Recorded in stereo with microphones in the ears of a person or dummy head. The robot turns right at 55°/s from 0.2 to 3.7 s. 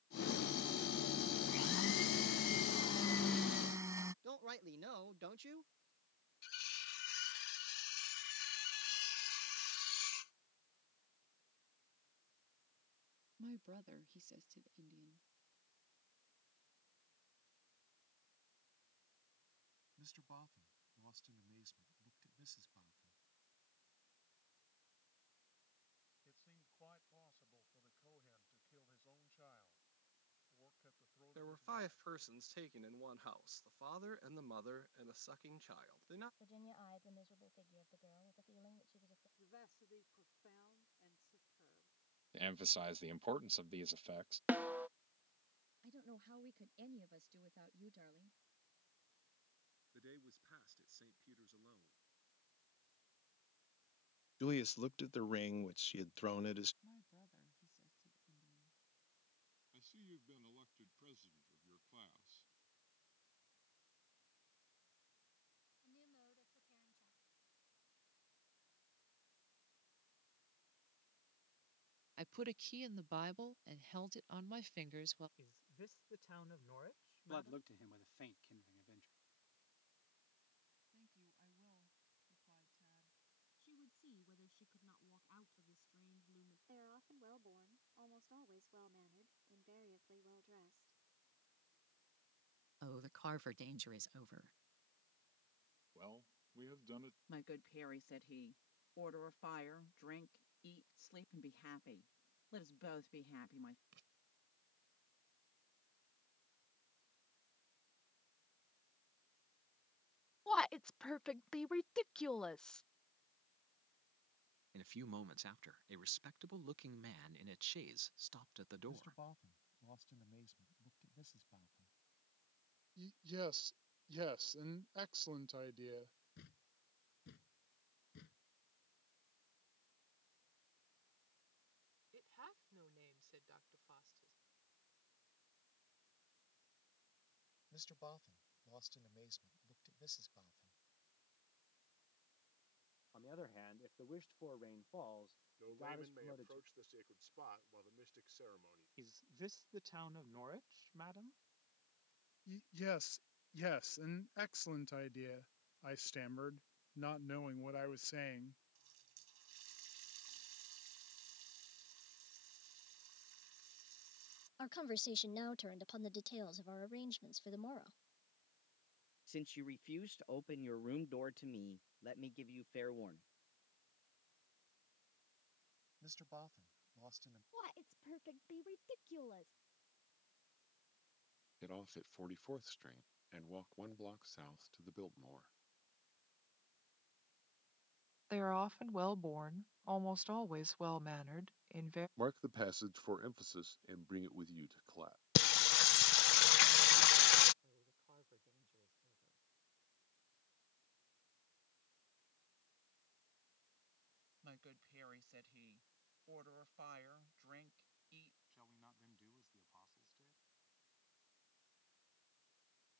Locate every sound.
1.5 s a blender: 70° left; by 4.1 s 165° right
4.2 s a man speaking: 60° right (ahead or behind)
6.4 s cutlery clinking: 55° left (ahead or behind)
13.4 s a woman speaking: 45° right (ahead or behind)
20.0 s a man speaking: 80° right
26.2 s a man speaking: 10° left (ahead or behind)
31.4 s a man speaking: 70° right (ahead or behind)
36.4 s a woman speaking: 30° left (ahead or behind)
39.4 s a man speaking: 60° left (ahead or behind)
42.3 s a man speaking: 35° right (ahead or behind)
44.5 s a snare drum: 5° right (ahead or behind)
45.8 s a woman speaking: 55° right (ahead or behind)
49.9 s a man speaking: 80° right
54.4 s a man speaking: 35° left (ahead or behind)
56.8 s a woman speaking: 20° left (ahead or behind)
59.7 s a man speaking: 40° right (ahead or behind)
65.8 s a woman speaking: 85° left
72.2 s a woman speaking: 50° right (ahead or behind)
75.4 s a man speaking: 90° left
77.3 s a man speaking: 85° left
80.9 s a woman speaking: 45° right (ahead or behind)
83.6 s a woman speaking: 80° left
86.7 s a woman speaking: 45° right (ahead or behind)
92.8 s a woman speaking: 75° right (ahead or behind)
96.0 s a man speaking: 20° right (ahead or behind)
97.3 s a woman speaking: 70° left (ahead or behind)
103.9 s writing: 65° right (ahead or behind)
110.5 s a woman speaking: 5° left (ahead or behind)
114.7 s a man speaking: 65° right (ahead or behind)
118.9 s a man speaking: 40° left (ahead or behind)
123.0 s a man speaking: 30° right (ahead or behind)
126.4 s a thud: 70° left (ahead or behind)
132.1 s a woman speaking: 80° right
137.7 s a man speaking: 25° left (ahead or behind)
143.1 s a man speaking: 25° left (ahead or behind)
145.6 s a man speaking: 55° right (ahead or behind)
149.0 s a man speaking: 20° right (ahead or behind)
152.5 s a man speaking: 60° left (ahead or behind)
158.8 s a running tap: 80° right
164.6 s a woman speaking: 30° left (ahead or behind)
169.3 s a man speaking: 45° left (ahead or behind)
176.0 s a man speaking: 15° right (ahead or behind)
177.5 s a woman speaking: 40° left (ahead or behind)
181.6 s a man speaking: 5° left (ahead or behind)
188.3 s a woman speaking: 5° right (ahead or behind)
192.2 s a man speaking: 25° right (ahead or behind)
195.3 s singing: 60° left (ahead or behind)
197.6 s a woman speaking: 35° right (ahead or behind)
204.4 s a woman speaking: 60° right (ahead or behind)
208.5 s a man speaking: 5° right (ahead or behind)